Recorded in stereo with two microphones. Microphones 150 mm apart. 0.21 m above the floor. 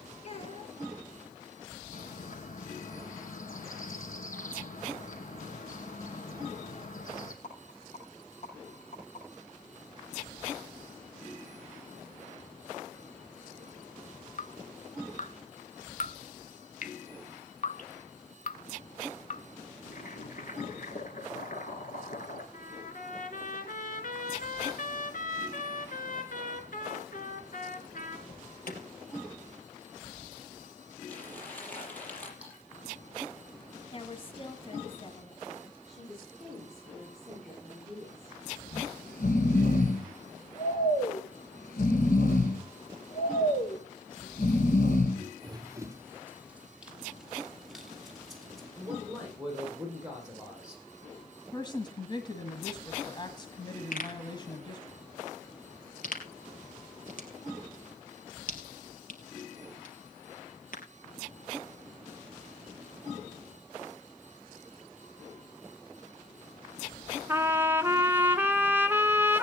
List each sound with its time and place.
0.2 s a child speaking: 45° left (ahead or behind), 2 m
1.9 s a bird: 60° left (ahead or behind), 2.5 m
7.4 s a rattle: 50° left (ahead or behind), 8 m
14.4 s dripping: 60° left (ahead or behind), 0.5 m
19.9 s boiling: 65° left (ahead or behind), 3 m
22.5 s a trumpet: 65° left (ahead or behind), 1.9 m
28.3 s an alarm: 80° left, 3.5 m
31.1 s crumpling: 10° left (ahead or behind), 7.5 m
32.4 s a splash: 10° right (ahead or behind), 9 m
33.9 s a woman speaking: 35° left (ahead or behind), 2 m
35.9 s a woman speaking: centre (ahead or behind), 8 m
38.7 s snoring: 75° left (ahead or behind), 3.5 m
45.4 s running footsteps: 30° right (ahead or behind), 1.2 m; by 48.7 s centre (ahead or behind), 5 m
48.8 s a man speaking: 5° right (ahead or behind), 7 m
51.5 s a woman speaking: 30° left (ahead or behind), 1.6 m
53.9 s a pop: 65° left (ahead or behind), 3 m
67.3 s a trumpet: 15° right (ahead or behind), 0.7 m